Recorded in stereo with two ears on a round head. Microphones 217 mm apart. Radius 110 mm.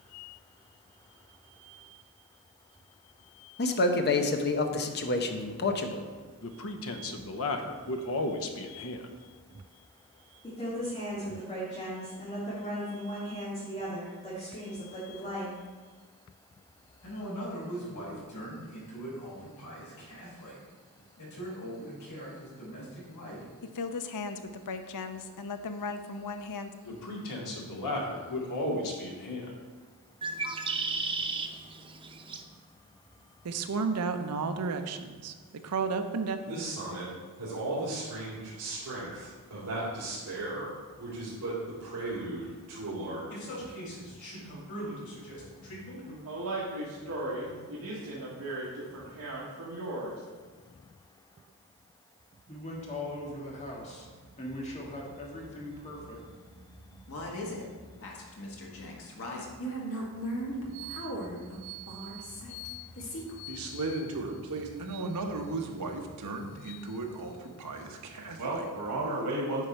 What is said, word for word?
I spoke evasively of the situation in Portugal. The pretense of the latter would always be at hand. He filled his hands with the bright gems and let them run from one hand to the other like streams of liquid light. I know another whose wife turned into an ultra-pious Catholic and turned over to care of his domestic life. He filled his hands with the bright gems and let them run from one hand. The pretense of the latter would always be at hand. They swarmed out in all directions. They crawled up and down. This sonnet has all the strange strength of that despair, which is but the prelude to a lark. If such cases should come early to suggest treatment, a likely story, it is in a very different hand from yours. We went all over the house, and we shall have everything perfect. What is it? Asked Mister Jenks, rising. You have not learned the power of far sight. The secret. He slid into her place. I know another whose wife turned into an ultra-pious Catholic. Well, we're on our way one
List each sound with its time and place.
3.6 s a man speaking: 40° left (ahead or behind), 0.8 m
6.4 s a man speaking: 60° left (ahead or behind), 0.9 m
10.4 s a woman speaking: 25° left (ahead or behind), 2.0 m
17.0 s a man speaking: 75° left (ahead or behind), 4 m
23.6 s a woman speaking: 85° left, 0.7 m
26.8 s a man speaking: 80° left, 2 m
30.2 s a bird: 20° right (ahead or behind), 0.6 m
33.5 s a woman speaking: 65° right (ahead or behind), 0.7 m
36.5 s a man speaking: 60° right (ahead or behind), 2.5 m
43.3 s a man speaking: 60° left (ahead or behind), 4 m
46.2 s a woman speaking: 60° right (ahead or behind), 1.6 m
52.5 s a man speaking: 25° left (ahead or behind), 1.7 m
57.1 s a man speaking: 60° left (ahead or behind), 1.8 m
59.6 s a woman speaking: 55° left (ahead or behind), 2 m
63.5 s a man speaking: 60° right (ahead or behind), 1.3 m
64.8 s a man speaking: 70° right (ahead or behind), 1.1 m
68.4 s a man speaking: 80° right, 1.7 m